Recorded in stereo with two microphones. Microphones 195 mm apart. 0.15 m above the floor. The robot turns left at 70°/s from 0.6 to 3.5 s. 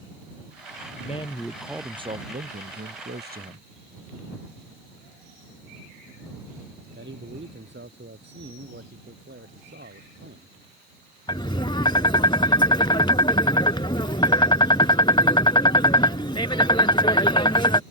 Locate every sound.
1.0 s a man speaking: 45° left; by 3.7 s 130° right
7.0 s a man speaking: 75° right (ahead or behind)
11.3 s tapping: 25° left (ahead or behind)